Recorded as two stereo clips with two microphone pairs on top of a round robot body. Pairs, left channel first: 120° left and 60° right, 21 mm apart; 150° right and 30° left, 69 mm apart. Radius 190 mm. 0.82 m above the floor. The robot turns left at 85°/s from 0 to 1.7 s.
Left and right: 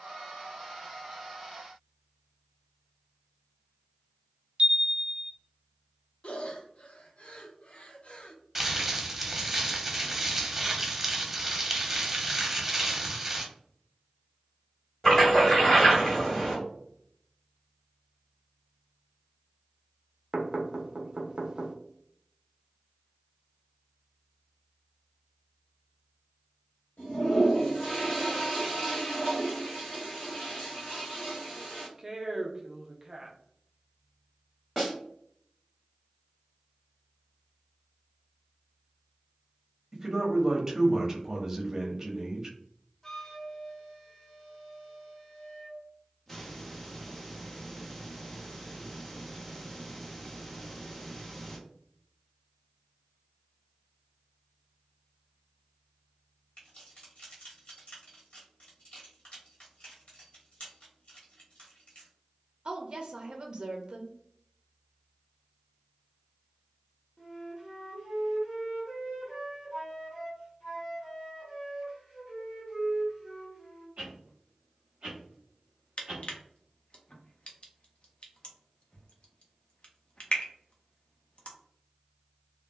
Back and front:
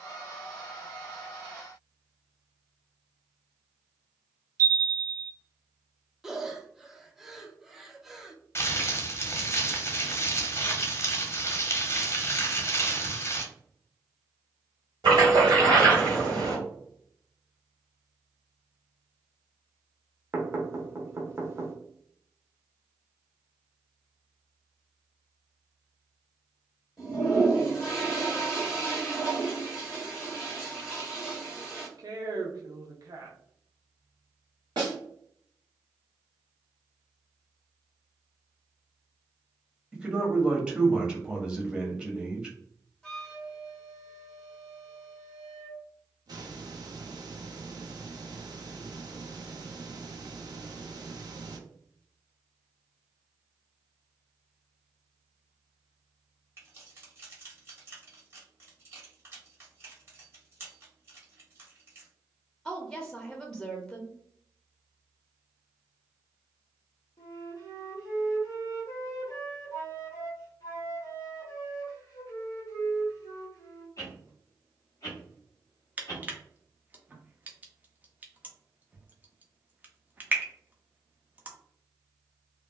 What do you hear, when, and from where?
4.6 s a chime: 20° right, 0.6 m
6.2 s breathing: 125° left, 0.6 m
8.6 s crumpling: 130° right, 0.8 m
15.0 s a splash: 45° left, 1.3 m
20.3 s knocking: 25° right, 0.7 m
27.0 s a toilet flushing: 110° left, 1.2 m
32.0 s a woman speaking: 5° right, 0.7 m
34.8 s a snare drum: 30° left, 0.9 m
39.9 s a man speaking: 50° right, 1.1 m
43.0 s a flute: 175° left, 0.9 m
46.3 s a hiss: 45° left, 0.7 m
56.6 s keys jangling: 90° left, 1.2 m
62.6 s a woman speaking: 75° right, 0.6 m
67.2 s a flute: 175° left, 0.5 m
74.0 s a whoosh: 95° right, 0.5 m
76.0 s crushing: 100° left, 0.7 m